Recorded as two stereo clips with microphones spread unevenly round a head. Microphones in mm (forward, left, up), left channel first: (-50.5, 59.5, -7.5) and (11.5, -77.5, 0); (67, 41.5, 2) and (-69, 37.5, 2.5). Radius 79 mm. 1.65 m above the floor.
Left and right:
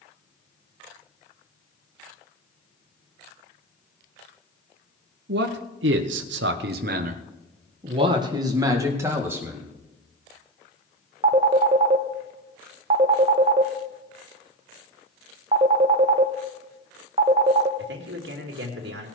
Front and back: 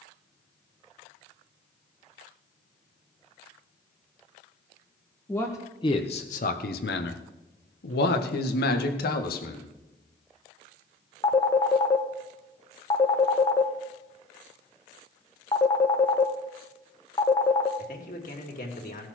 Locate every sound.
5.3 s a man speaking: 80° right, 1.2 m; by 9.7 s 15° left, 2.5 m
11.2 s a phone ringing: 50° right, 0.9 m
17.8 s a man speaking: 45° right, 2.5 m